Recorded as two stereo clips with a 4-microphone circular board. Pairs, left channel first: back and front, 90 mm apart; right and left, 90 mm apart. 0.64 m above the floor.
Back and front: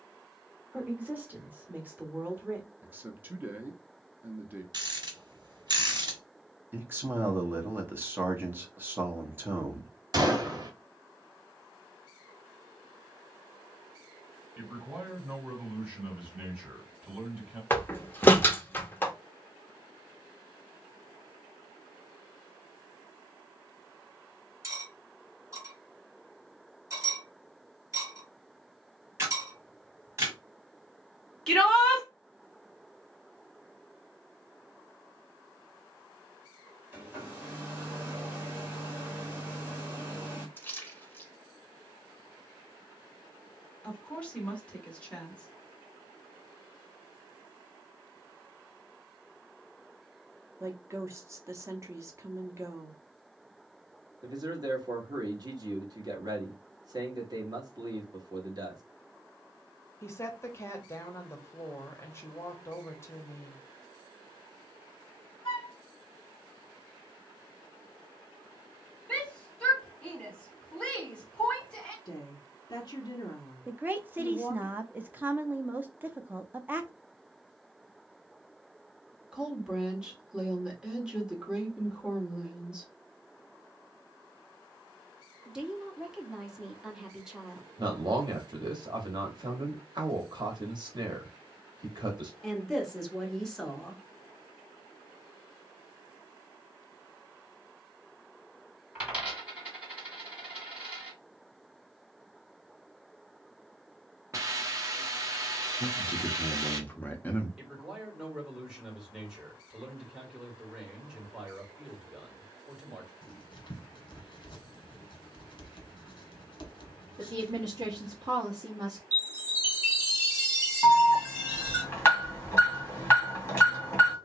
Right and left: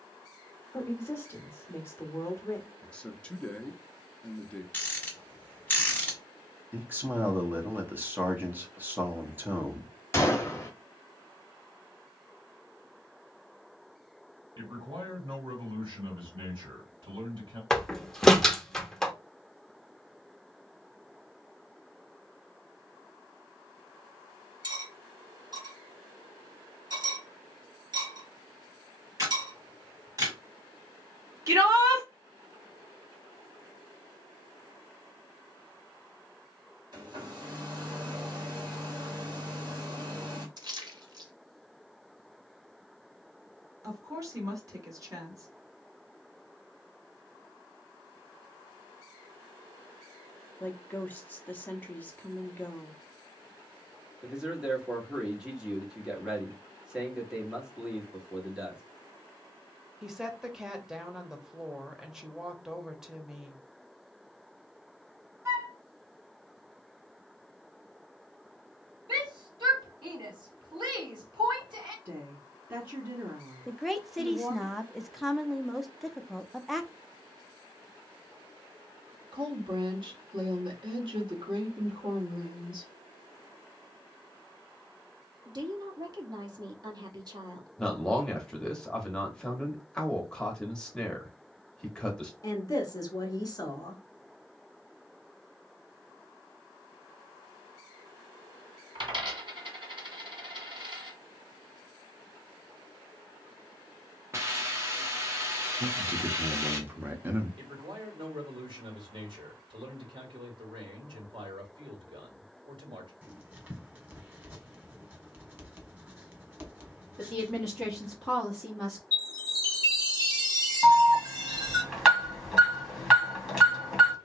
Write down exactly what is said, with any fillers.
For existence makes the world rich. Except today and the day. Dick smiled a little at the sergeant's solemn tone. It required no revolution of his nature to learn to capture. Get off! Of course he must take his chance. Like ghosts, the sentries come and go. The visitor therefore hurried Jijiu to get ready, saying that they must leave before the dusk. He set the cat down on the floor, and she walked over to me. Mister Penis, please point to day. That's your dinner hour. The great city snob is commonly most difficult of act. Cold Branch lay on the edge of the grape and cornlands. Do you not recognize me, unhappy child? Not long after this, Avenant found an owl caught in a snare. He cut the... And this is what he saw. From my enemy. It required no revolution of his nature to learn to calculate the range and fire a field gun, or to march. But the administration's policy must...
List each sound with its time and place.
0.7 s a woman speaking: 55° right, 1.1 m
2.8 s a man speaking: 30° right, 0.7 m
4.7 s a rattle: 20° right, 1.2 m
6.7 s a man speaking: 45° left, 0.8 m
10.1 s a gunshot: 35° right, 1.0 m
14.6 s a man speaking: 80° left, 2 m
17.7 s a door slam: 170° right, 0.5 m
24.6 s cutlery clinking: 55° left, 1.6 m
29.2 s a camera shutter: 55° left, 1.9 m
31.5 s a shout: 105° left, 1.1 m
36.9 s a hair dryer: 65° left, 1.4 m
40.6 s a splash: 115° left, 0.9 m
43.8 s a woman speaking: 110° left, 1.4 m
50.6 s a woman speaking: 35° right, 0.8 m
54.2 s a man speaking: 10° left, 1.2 m
60.0 s a woman speaking: 165° left, 0.8 m
65.5 s a flute: 150° left, 1.0 m
69.1 s a shout: 105° left, 1.9 m
72.0 s a woman speaking: 145° left, 1.4 m
73.7 s a woman speaking: straight ahead, 0.5 m
79.3 s a woman speaking: 80° left, 1.5 m
85.5 s a woman speaking: 80° left, 1.0 m
87.8 s a man speaking: 10° right, 1.2 m
92.4 s a woman speaking: 95° right, 1.2 m
99.0 s a dropped coin: 75° left, 1.9 m
104.3 s a hiss: 40° left, 0.9 m
105.8 s a man speaking: 130° left, 0.6 m
107.6 s a man speaking: 80° left, 1.9 m
113.2 s writing: 155° left, 0.9 m
117.2 s a woman speaking: straight ahead, 0.9 m
119.1 s a chime: 60° left, 1.5 m
120.8 s an alarm: 155° left, 1.4 m